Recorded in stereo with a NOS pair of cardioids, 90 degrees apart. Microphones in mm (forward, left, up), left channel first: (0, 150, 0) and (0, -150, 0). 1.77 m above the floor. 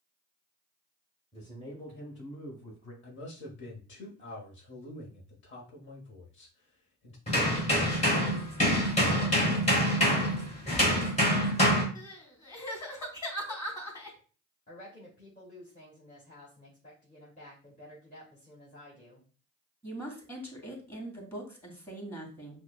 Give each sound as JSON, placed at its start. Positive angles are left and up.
{"t": 1.3, "sound": "a man speaking", "azimuth_deg": 15, "distance_m": 1.1}
{"t": 3.0, "sound": "a man speaking", "azimuth_deg": 40, "distance_m": 1.0}
{"t": 7.3, "sound": "hammering", "azimuth_deg": 25, "distance_m": 1.7}
{"t": 11.9, "sound": "crying", "azimuth_deg": 10, "distance_m": 2.5}
{"t": 14.7, "sound": "a woman speaking", "azimuth_deg": 25, "distance_m": 1.6}
{"t": 19.8, "sound": "a woman speaking", "azimuth_deg": 10, "distance_m": 2.5}